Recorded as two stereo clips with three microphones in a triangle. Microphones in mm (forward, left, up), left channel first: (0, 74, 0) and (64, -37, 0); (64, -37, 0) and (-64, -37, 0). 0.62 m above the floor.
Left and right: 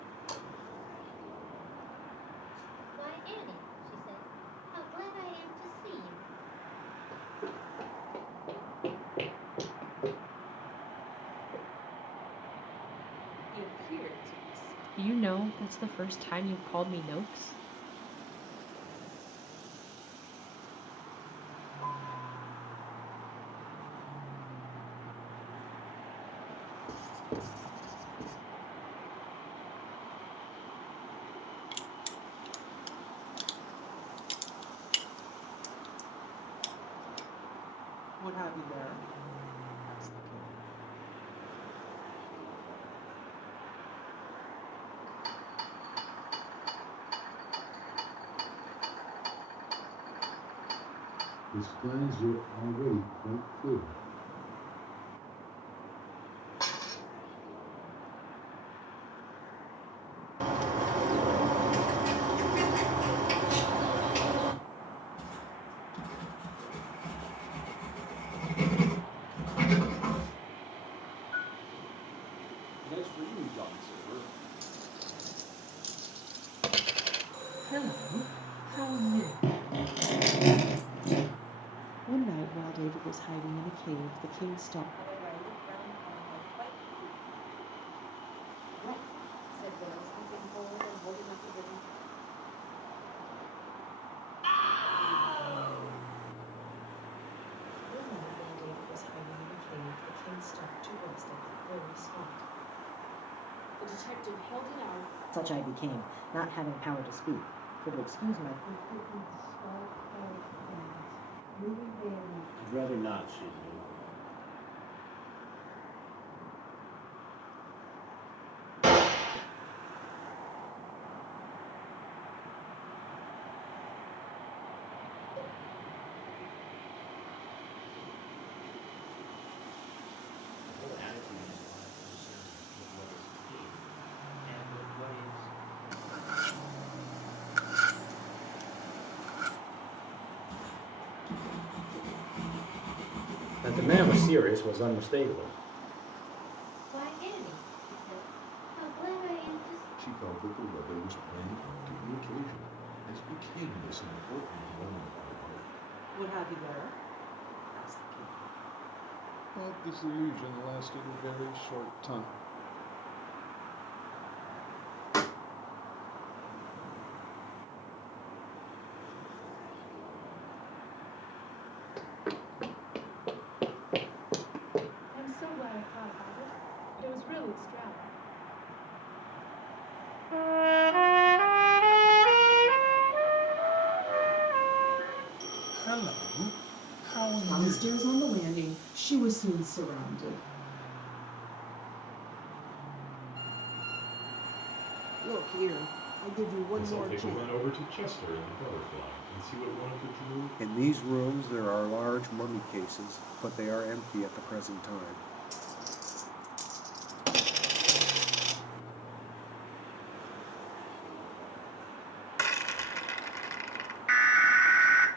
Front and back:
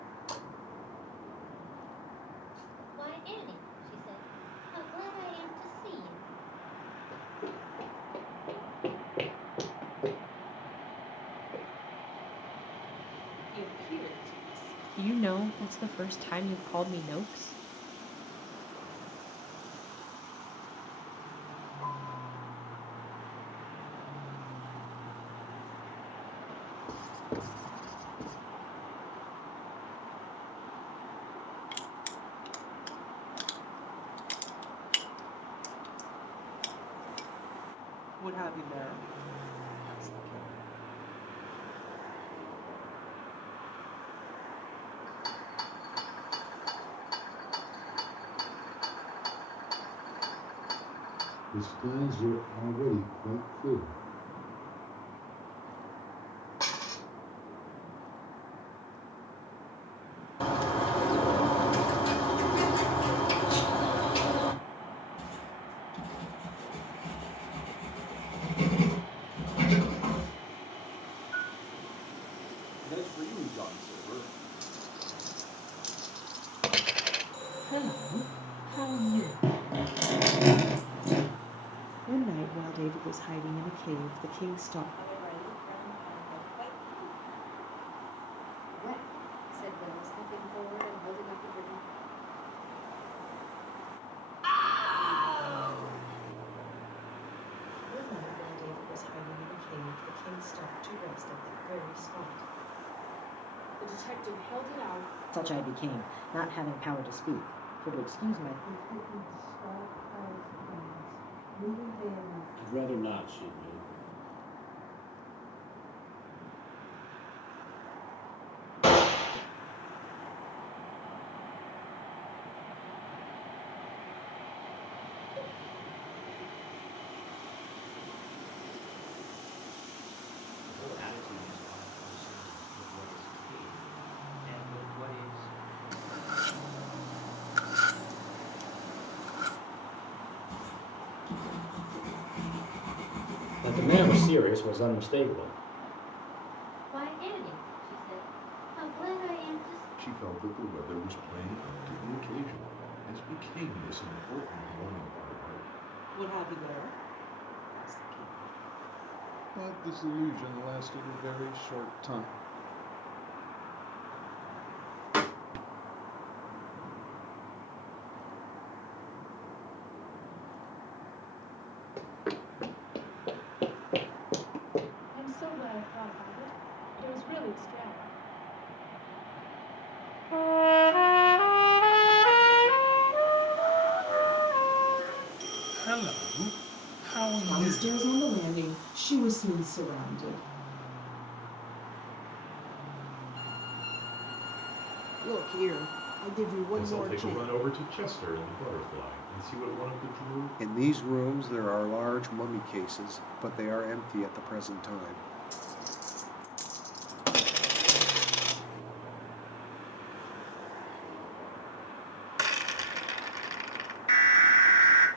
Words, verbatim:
Why, Annie, she said, how glad I am to see you. You appear pleased. Do you know that's the first time you've called me Noakes? What have you there? Asked the king. The skies are already quite clear. Nice for you, John Silver. Hello, how are you? One night, while David was hiding in a cave, the king stopped. However, I looked round and felt quite cold. Well, said Bill, stepping forward and holding up a drink. One night, while David was hiding in a cave, the king stopped to rest at that very spot. The detective held it out. Such I became, not having power to speak. 'Twould excuse my... They quickly described Clara's plans, moving bayonet. I'd rather not, sheep maid. The whole attitude is one of concern with what is to be, and with what is... That the man was serious was unmistakable. Why, Annie, she said, how glad I am to... She felt that the weather was playing up to the occasion, as became this important morning of her life. What have you there? Asked the king. But this illusion lasted a very short time. I'm so glad I thought about it. It was really extravagant. Hello. How are you? On the stairs on the landing, she was soon surrounded. Look here, I give you one Guess more I'll take chance. a run over to Chester and the Butterfly and see what one of the drawers... In these rooms there are large mummy cases, but they are empty at the present time.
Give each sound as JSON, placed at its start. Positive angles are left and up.
{"t": 0.3, "sound": "a splash", "azimuth_deg": 50, "distance_m": 6.0}
{"t": 3.0, "sound": "a woman speaking", "azimuth_deg": -30, "distance_m": 3.0}
{"t": 7.1, "sound": "running footsteps", "azimuth_deg": -5, "distance_m": 2.0}
{"t": 13.5, "sound": "a woman speaking", "azimuth_deg": 0, "distance_m": 1.9}
{"t": 15.0, "sound": "a woman speaking", "azimuth_deg": 55, "distance_m": 0.6}
{"t": 21.8, "sound": "a piano", "azimuth_deg": 80, "distance_m": 5.5}
{"t": 26.9, "sound": "writing", "azimuth_deg": -75, "distance_m": 1.5}
{"t": 31.7, "sound": "crushing", "azimuth_deg": 75, "distance_m": 0.6}
{"t": 38.2, "sound": "a woman speaking", "azimuth_deg": 65, "distance_m": 1.2}
{"t": 45.1, "sound": "a rattle", "azimuth_deg": -60, "distance_m": 1.1}
{"t": 51.5, "sound": "a man speaking", "azimuth_deg": 55, "distance_m": 1.6}
{"t": 56.6, "sound": "dishes clattering", "azimuth_deg": 60, "distance_m": 1.0}
{"t": 60.4, "sound": "a bird", "azimuth_deg": -50, "distance_m": 1.4}
{"t": 65.2, "sound": "writing", "azimuth_deg": 40, "distance_m": 4.5}
{"t": 71.3, "sound": "a piano", "azimuth_deg": 65, "distance_m": 4.5}
{"t": 72.8, "sound": "a man speaking", "azimuth_deg": -45, "distance_m": 1.3}
{"t": 74.6, "sound": "a dropped coin", "azimuth_deg": -100, "distance_m": 0.9}
{"t": 77.3, "sound": "a man speaking", "azimuth_deg": -15, "distance_m": 0.8}
{"t": 79.4, "sound": "dripping", "azimuth_deg": 105, "distance_m": 4.5}
{"t": 82.1, "sound": "a woman speaking", "azimuth_deg": 120, "distance_m": 0.6}
{"t": 85.0, "sound": "a woman speaking", "azimuth_deg": 0, "distance_m": 3.0}
{"t": 88.7, "sound": "a woman speaking", "azimuth_deg": 65, "distance_m": 3.0}
{"t": 90.8, "sound": "a clink", "azimuth_deg": -30, "distance_m": 0.5}
{"t": 94.4, "sound": "a scream", "azimuth_deg": 90, "distance_m": 5.5}
{"t": 97.9, "sound": "a woman speaking", "azimuth_deg": 80, "distance_m": 3.5}
{"t": 103.8, "sound": "a woman speaking", "azimuth_deg": 75, "distance_m": 3.5}
{"t": 105.3, "sound": "a man speaking", "azimuth_deg": 65, "distance_m": 1.0}
{"t": 108.7, "sound": "a woman speaking", "azimuth_deg": 100, "distance_m": 3.0}
{"t": 112.6, "sound": "a man speaking", "azimuth_deg": 5, "distance_m": 4.5}
{"t": 118.8, "sound": "a gunshot", "azimuth_deg": -40, "distance_m": 1.8}
{"t": 125.4, "sound": "a cowbell", "azimuth_deg": 95, "distance_m": 4.0}
{"t": 130.7, "sound": "a man speaking", "azimuth_deg": 100, "distance_m": 3.5}
{"t": 135.9, "sound": "cutlery clinking", "azimuth_deg": -120, "distance_m": 0.8}
{"t": 140.5, "sound": "writing", "azimuth_deg": 60, "distance_m": 5.0}
{"t": 143.6, "sound": "a man speaking", "azimuth_deg": 0, "distance_m": 2.0}
{"t": 146.9, "sound": "a woman speaking", "azimuth_deg": 95, "distance_m": 5.5}
{"t": 150.0, "sound": "a man speaking", "azimuth_deg": 115, "distance_m": 1.3}
{"t": 156.2, "sound": "a woman speaking", "azimuth_deg": 0, "distance_m": 4.0}
{"t": 159.6, "sound": "a man speaking", "azimuth_deg": 145, "distance_m": 0.8}
{"t": 165.1, "sound": "a pop", "azimuth_deg": 120, "distance_m": 0.7}
{"t": 172.0, "sound": "running footsteps", "azimuth_deg": -145, "distance_m": 0.6}
{"t": 175.1, "sound": "a woman speaking", "azimuth_deg": 55, "distance_m": 2.5}
{"t": 180.3, "sound": "a trumpet", "azimuth_deg": -50, "distance_m": 1.0}
{"t": 185.4, "sound": "a man speaking", "azimuth_deg": 90, "distance_m": 0.7}
{"t": 187.5, "sound": "a woman speaking", "azimuth_deg": 55, "distance_m": 6.0}
{"t": 193.3, "sound": "a violin", "azimuth_deg": 60, "distance_m": 4.5}
{"t": 195.2, "sound": "a woman speaking", "azimuth_deg": -95, "distance_m": 0.7}
{"t": 196.8, "sound": "a man speaking", "azimuth_deg": 105, "distance_m": 3.5}
{"t": 200.6, "sound": "a man speaking", "azimuth_deg": 75, "distance_m": 0.6}
{"t": 205.5, "sound": "a dropped coin", "azimuth_deg": -75, "distance_m": 1.3}
{"t": 212.4, "sound": "a rattle", "azimuth_deg": 160, "distance_m": 0.7}
{"t": 214.1, "sound": "an alarm", "azimuth_deg": 20, "distance_m": 2.5}